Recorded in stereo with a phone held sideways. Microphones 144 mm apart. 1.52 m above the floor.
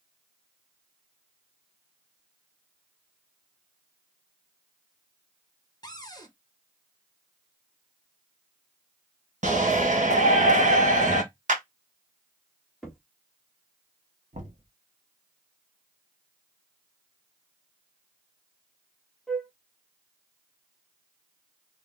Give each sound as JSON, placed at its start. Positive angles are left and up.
{"t": 5.8, "sound": "a cupboard door", "side_deg": 25, "distance_m": 0.8}
{"t": 9.4, "sound": "a shout", "side_deg": -60, "distance_m": 1.6}
{"t": 11.5, "sound": "a clap", "side_deg": -60, "distance_m": 1.0}
{"t": 12.8, "sound": "a crack", "side_deg": 5, "distance_m": 1.4}
{"t": 14.3, "sound": "knocking", "side_deg": -55, "distance_m": 1.5}
{"t": 19.3, "sound": "a flute", "side_deg": 5, "distance_m": 1.1}